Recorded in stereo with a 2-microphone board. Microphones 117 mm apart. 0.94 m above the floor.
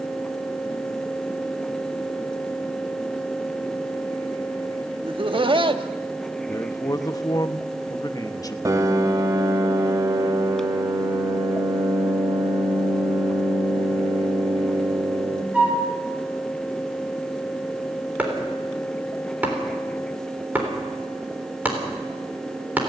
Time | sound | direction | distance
5.0 | laughter | 45° right (ahead or behind) | 1.3 m
6.5 | a man speaking | 30° left (ahead or behind) | 1.1 m
8.7 | a piano | 30° right (ahead or behind) | 1.1 m
15.5 | a flute | 10° right (ahead or behind) | 2.5 m
18.2 | chopping | 15° right (ahead or behind) | 3.5 m